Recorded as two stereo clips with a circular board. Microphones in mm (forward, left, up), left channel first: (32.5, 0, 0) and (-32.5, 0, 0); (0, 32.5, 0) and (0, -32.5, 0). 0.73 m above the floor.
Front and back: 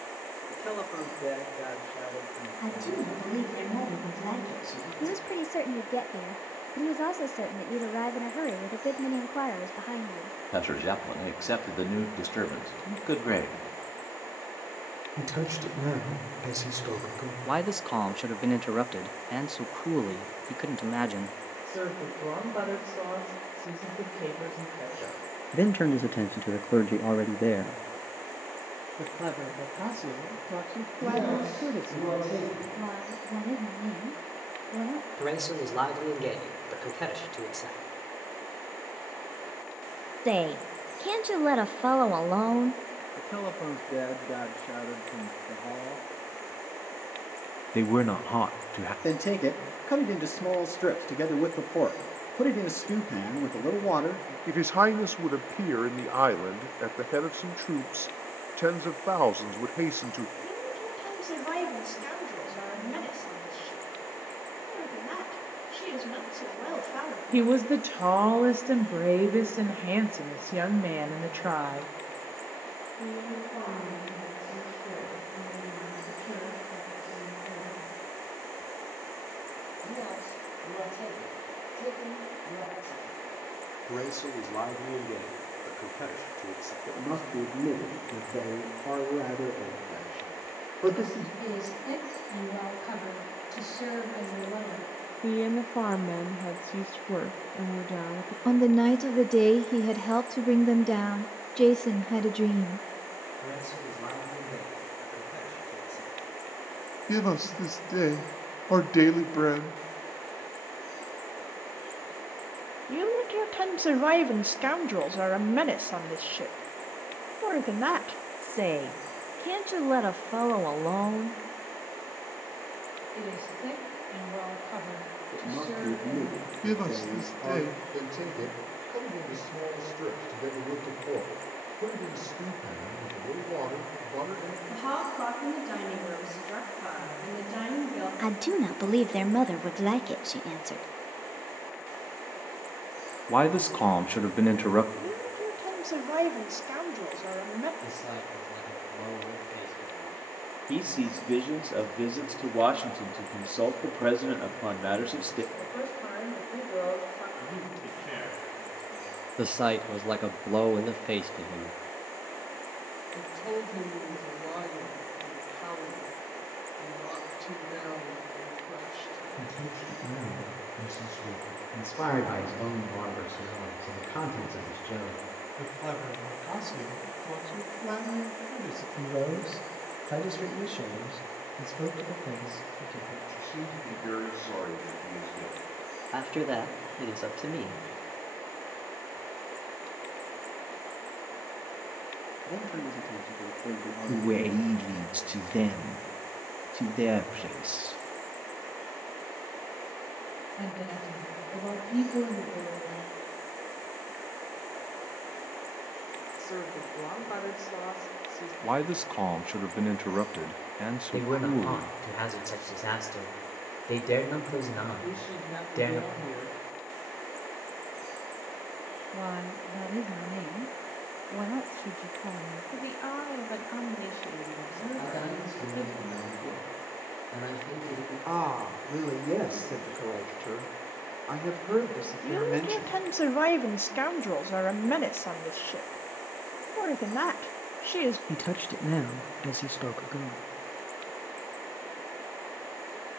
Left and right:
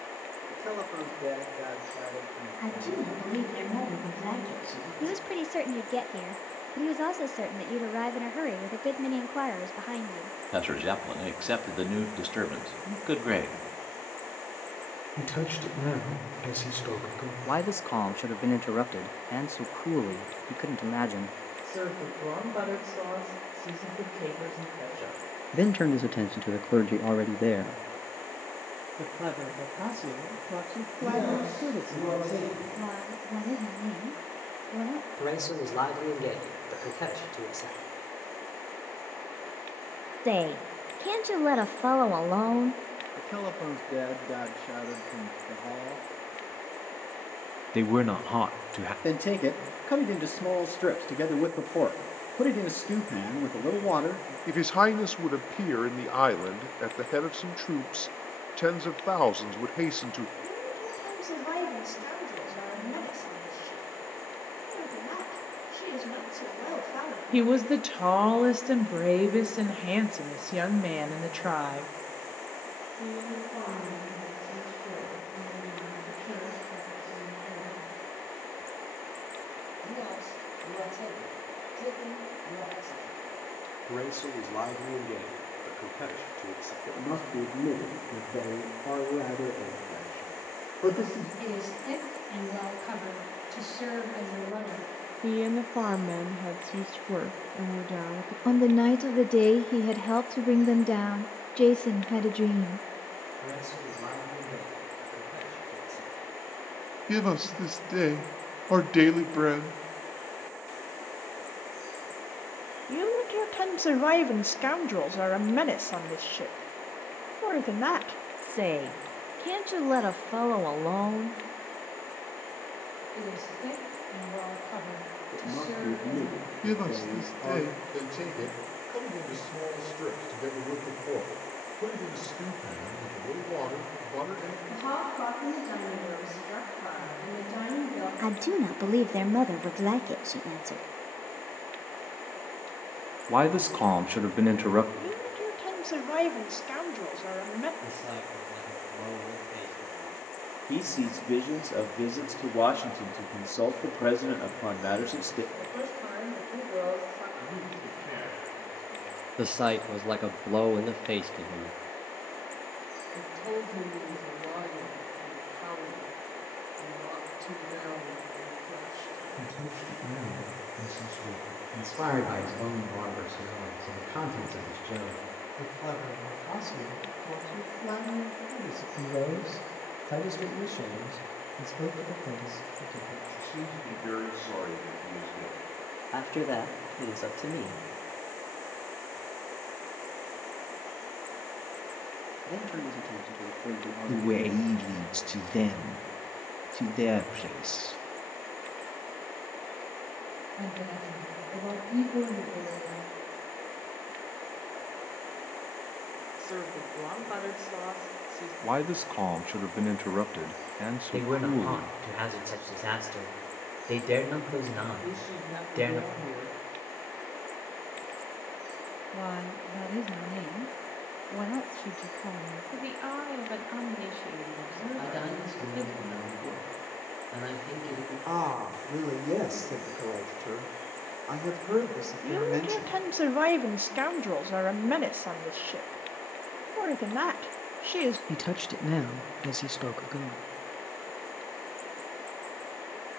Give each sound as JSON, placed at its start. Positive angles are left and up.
{"t": 0.5, "sound": "a man speaking", "azimuth_deg": -80, "distance_m": 1.9}
{"t": 2.6, "sound": "a woman speaking", "azimuth_deg": 25, "distance_m": 5.0}
{"t": 5.0, "sound": "a woman speaking", "azimuth_deg": -5, "distance_m": 0.6}
{"t": 10.5, "sound": "a man speaking", "azimuth_deg": -25, "distance_m": 1.2}
{"t": 15.2, "sound": "a man speaking", "azimuth_deg": 150, "distance_m": 2.5}
{"t": 17.4, "sound": "a man speaking", "azimuth_deg": 100, "distance_m": 0.6}
{"t": 21.6, "sound": "a woman speaking", "azimuth_deg": -120, "distance_m": 2.0}
{"t": 25.5, "sound": "a man speaking", "azimuth_deg": 35, "distance_m": 0.5}
{"t": 29.0, "sound": "a man speaking", "azimuth_deg": -135, "distance_m": 1.1}
{"t": 31.0, "sound": "a man speaking", "azimuth_deg": 25, "distance_m": 9.5}
{"t": 32.8, "sound": "a woman speaking", "azimuth_deg": -145, "distance_m": 1.1}
{"t": 35.2, "sound": "a man speaking", "azimuth_deg": 85, "distance_m": 2.5}
{"t": 40.2, "sound": "a woman speaking", "azimuth_deg": -125, "distance_m": 0.7}
{"t": 43.2, "sound": "a man speaking", "azimuth_deg": 15, "distance_m": 1.0}
{"t": 47.7, "sound": "a man speaking", "azimuth_deg": -25, "distance_m": 0.6}
{"t": 49.0, "sound": "a man speaking", "azimuth_deg": 40, "distance_m": 1.0}
{"t": 54.5, "sound": "a man speaking", "azimuth_deg": 155, "distance_m": 0.5}
{"t": 60.4, "sound": "a woman speaking", "azimuth_deg": 80, "distance_m": 6.5}
{"t": 67.3, "sound": "a woman speaking", "azimuth_deg": -160, "distance_m": 0.9}
{"t": 73.0, "sound": "a woman speaking", "azimuth_deg": 10, "distance_m": 10.0}
{"t": 79.8, "sound": "a man speaking", "azimuth_deg": 50, "distance_m": 5.0}
{"t": 83.9, "sound": "a man speaking", "azimuth_deg": 40, "distance_m": 1.4}
{"t": 86.9, "sound": "a man speaking", "azimuth_deg": 105, "distance_m": 1.7}
{"t": 91.4, "sound": "a woman speaking", "azimuth_deg": -5, "distance_m": 6.0}
{"t": 95.2, "sound": "a woman speaking", "azimuth_deg": -40, "distance_m": 0.7}
{"t": 98.5, "sound": "a woman speaking", "azimuth_deg": 60, "distance_m": 0.6}
{"t": 103.4, "sound": "a man speaking", "azimuth_deg": -50, "distance_m": 8.5}
{"t": 107.1, "sound": "a man speaking", "azimuth_deg": -15, "distance_m": 0.8}
{"t": 112.9, "sound": "a woman speaking", "azimuth_deg": 125, "distance_m": 0.7}
{"t": 118.4, "sound": "a woman speaking", "azimuth_deg": -140, "distance_m": 0.7}
{"t": 123.1, "sound": "a woman speaking", "azimuth_deg": 115, "distance_m": 4.0}
{"t": 125.3, "sound": "a man speaking", "azimuth_deg": 115, "distance_m": 2.0}
{"t": 126.6, "sound": "a man speaking", "azimuth_deg": 65, "distance_m": 1.0}
{"t": 127.9, "sound": "a man speaking", "azimuth_deg": 175, "distance_m": 3.0}
{"t": 134.7, "sound": "a woman speaking", "azimuth_deg": 85, "distance_m": 8.0}
{"t": 138.2, "sound": "a woman speaking", "azimuth_deg": -95, "distance_m": 0.8}
{"t": 143.3, "sound": "a man speaking", "azimuth_deg": -50, "distance_m": 0.9}
{"t": 144.9, "sound": "a woman speaking", "azimuth_deg": 165, "distance_m": 1.7}
{"t": 147.8, "sound": "a man speaking", "azimuth_deg": -40, "distance_m": 5.0}
{"t": 150.7, "sound": "a man speaking", "azimuth_deg": 115, "distance_m": 1.7}
{"t": 155.5, "sound": "a woman speaking", "azimuth_deg": -60, "distance_m": 3.5}
{"t": 157.4, "sound": "a man speaking", "azimuth_deg": -85, "distance_m": 6.0}
{"t": 159.4, "sound": "a man speaking", "azimuth_deg": -135, "distance_m": 0.7}
{"t": 163.1, "sound": "a woman speaking", "azimuth_deg": -90, "distance_m": 4.0}
{"t": 169.4, "sound": "a man speaking", "azimuth_deg": -45, "distance_m": 4.0}
{"t": 171.7, "sound": "a man speaking", "azimuth_deg": -50, "distance_m": 2.5}
{"t": 175.6, "sound": "a man speaking", "azimuth_deg": 85, "distance_m": 5.5}
{"t": 179.0, "sound": "a man speaking", "azimuth_deg": 100, "distance_m": 4.5}
{"t": 183.3, "sound": "a man speaking", "azimuth_deg": 40, "distance_m": 6.5}
{"t": 186.1, "sound": "a man speaking", "azimuth_deg": 115, "distance_m": 1.6}
{"t": 192.5, "sound": "a man speaking", "azimuth_deg": 15, "distance_m": 1.4}
{"t": 194.1, "sound": "a man speaking", "azimuth_deg": 145, "distance_m": 1.0}
{"t": 200.6, "sound": "a woman speaking", "azimuth_deg": -65, "distance_m": 4.0}
{"t": 206.4, "sound": "a woman speaking", "azimuth_deg": -15, "distance_m": 2.0}
{"t": 208.6, "sound": "a man speaking", "azimuth_deg": -125, "distance_m": 0.6}
{"t": 211.1, "sound": "a man speaking", "azimuth_deg": -35, "distance_m": 2.0}
{"t": 215.0, "sound": "a woman speaking", "azimuth_deg": -70, "distance_m": 1.5}
{"t": 219.1, "sound": "a woman speaking", "azimuth_deg": 145, "distance_m": 0.8}
{"t": 222.7, "sound": "a woman speaking", "azimuth_deg": -35, "distance_m": 1.5}
{"t": 225.0, "sound": "a man speaking", "azimuth_deg": -5, "distance_m": 5.5}
{"t": 228.2, "sound": "a woman speaking", "azimuth_deg": -115, "distance_m": 1.7}
{"t": 232.2, "sound": "a woman speaking", "azimuth_deg": -45, "distance_m": 0.7}
{"t": 238.3, "sound": "a man speaking", "azimuth_deg": 20, "distance_m": 0.5}